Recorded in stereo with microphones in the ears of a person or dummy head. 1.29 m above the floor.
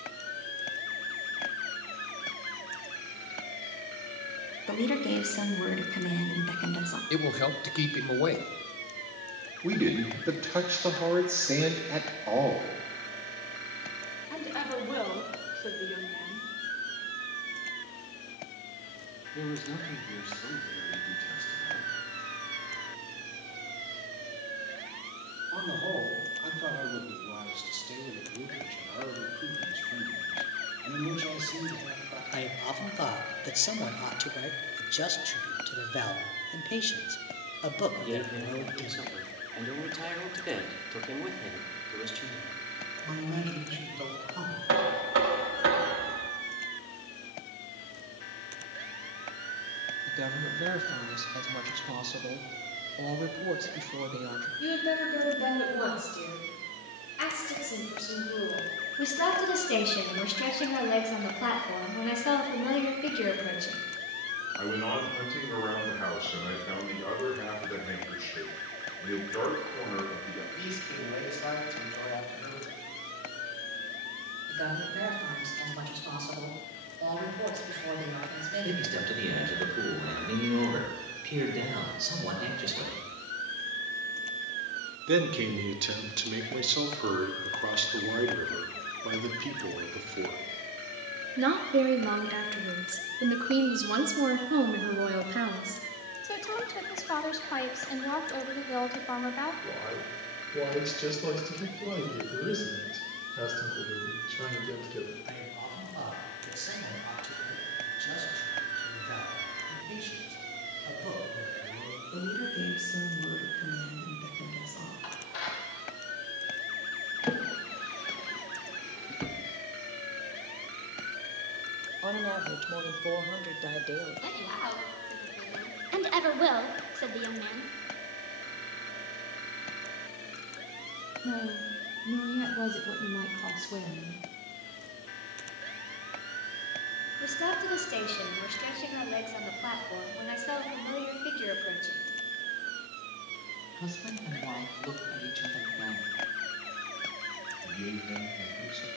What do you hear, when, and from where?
4.7 s a woman speaking: 55° left (ahead or behind), 1.0 m
7.1 s a man speaking: 65° left (ahead or behind), 0.6 m
9.6 s a man speaking: 10° right (ahead or behind), 0.8 m
14.3 s a woman speaking: 15° left (ahead or behind), 1.7 m
19.3 s a man speaking: 60° left (ahead or behind), 1.4 m
25.5 s a man speaking: 35° right (ahead or behind), 2.0 m
32.3 s a man speaking: 40° left (ahead or behind), 0.8 m
38.0 s a man speaking: centre (ahead or behind), 1.0 m
43.0 s a man speaking: 25° right (ahead or behind), 4 m
44.7 s knocking: 65° right (ahead or behind), 1.0 m
50.1 s a woman speaking: 60° right (ahead or behind), 0.8 m
54.6 s a woman speaking: 75° left (ahead or behind), 1.6 m
59.0 s a woman speaking: 75° left (ahead or behind), 1.3 m
64.6 s a man speaking: 20° left (ahead or behind), 4 m
70.5 s a man speaking: 70° left (ahead or behind), 2.5 m
74.5 s a woman speaking: 60° right (ahead or behind), 5 m
78.7 s a man speaking: 50° right (ahead or behind), 3 m
85.1 s a man speaking: 60° right (ahead or behind), 1.0 m
91.4 s a woman speaking: 55° right (ahead or behind), 0.7 m
96.2 s a woman speaking: 20° left (ahead or behind), 0.7 m
99.6 s a man speaking: 5° left (ahead or behind), 3.5 m
105.2 s a man speaking: 80° right, 3 m
112.1 s a woman speaking: 55° left (ahead or behind), 3.5 m
115.0 s dishes clattering: 75° left (ahead or behind), 3 m
117.2 s a drawer: 10° left (ahead or behind), 0.7 m
122.0 s a woman speaking: 30° right (ahead or behind), 0.7 m
124.2 s a woman speaking: 60° left (ahead or behind), 1.5 m
125.9 s a woman speaking: 70° right (ahead or behind), 0.8 m
131.2 s a woman speaking: 40° left (ahead or behind), 0.7 m
137.2 s a woman speaking: 70° left (ahead or behind), 1.2 m
143.8 s a woman speaking: 25° left (ahead or behind), 1.0 m
147.6 s a man speaking: 5° left (ahead or behind), 1.1 m